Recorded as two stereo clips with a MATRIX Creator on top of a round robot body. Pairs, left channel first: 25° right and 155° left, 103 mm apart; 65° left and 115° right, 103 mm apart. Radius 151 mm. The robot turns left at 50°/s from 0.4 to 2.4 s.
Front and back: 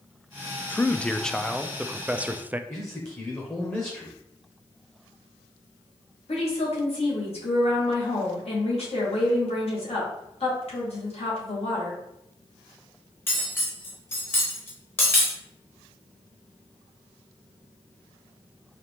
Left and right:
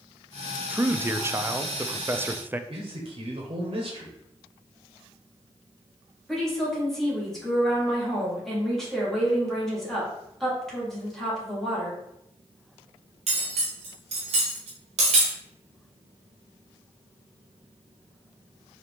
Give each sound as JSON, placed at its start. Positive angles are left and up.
{"t": 0.7, "sound": "a man speaking", "azimuth_deg": -70, "distance_m": 0.5}
{"t": 2.7, "sound": "a man speaking", "azimuth_deg": -80, "distance_m": 1.0}
{"t": 6.3, "sound": "a woman speaking", "azimuth_deg": -20, "distance_m": 1.8}
{"t": 13.3, "sound": "cutlery clinking", "azimuth_deg": -95, "distance_m": 0.8}